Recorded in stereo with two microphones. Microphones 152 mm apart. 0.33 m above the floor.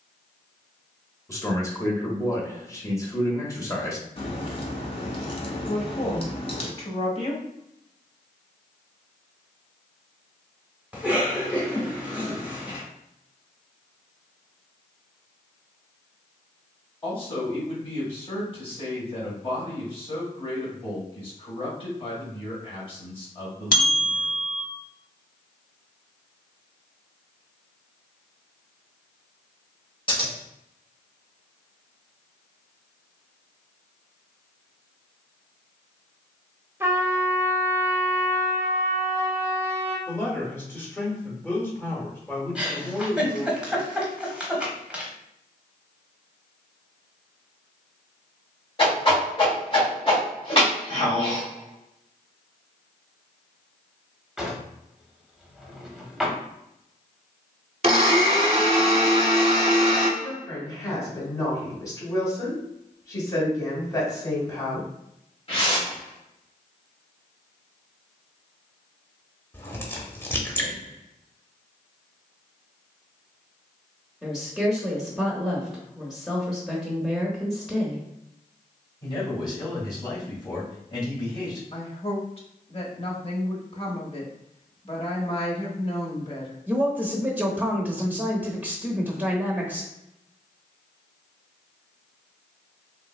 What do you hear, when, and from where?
1.3 s a man speaking: 20° left (ahead or behind), 0.8 m
4.2 s a crack: 40° left (ahead or behind), 0.8 m
5.7 s a woman speaking: 40° left (ahead or behind), 1.2 m
10.9 s a cough: 10° right (ahead or behind), 1.6 m
17.0 s a man speaking: 35° left (ahead or behind), 1.8 m
23.7 s a bell: 65° left (ahead or behind), 1.1 m
30.1 s scissors: 35° left (ahead or behind), 1.2 m
36.8 s a trumpet: 15° right (ahead or behind), 0.5 m
40.1 s a man speaking: 10° left (ahead or behind), 1.0 m
42.5 s a giggle: 5° right (ahead or behind), 1.0 m
48.8 s a whoosh: 35° left (ahead or behind), 1.6 m
54.4 s a drawer: 5° right (ahead or behind), 0.8 m
57.8 s a blender: 45° right (ahead or behind), 0.8 m
60.2 s a woman speaking: 25° left (ahead or behind), 1.6 m
65.5 s a whoosh: 35° left (ahead or behind), 1.2 m
69.5 s a crack: 15° left (ahead or behind), 0.7 m
74.2 s a woman speaking: centre (ahead or behind), 0.9 m
79.0 s a man speaking: 30° left (ahead or behind), 1.7 m
81.7 s a woman speaking: 40° left (ahead or behind), 1.1 m
86.7 s a man speaking: 15° right (ahead or behind), 0.9 m